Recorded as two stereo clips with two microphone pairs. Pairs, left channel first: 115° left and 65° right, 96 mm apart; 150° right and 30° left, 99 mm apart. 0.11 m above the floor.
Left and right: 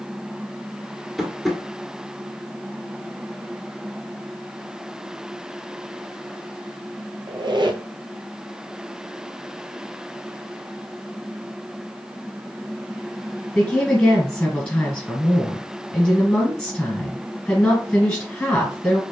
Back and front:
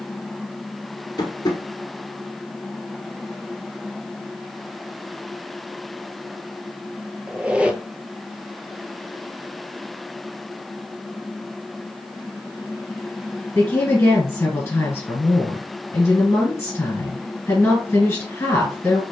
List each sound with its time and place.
1.2 s tapping: 160° right, 0.8 m
7.3 s a squeak: 40° right, 0.5 m
13.6 s a woman speaking: straight behind, 1.8 m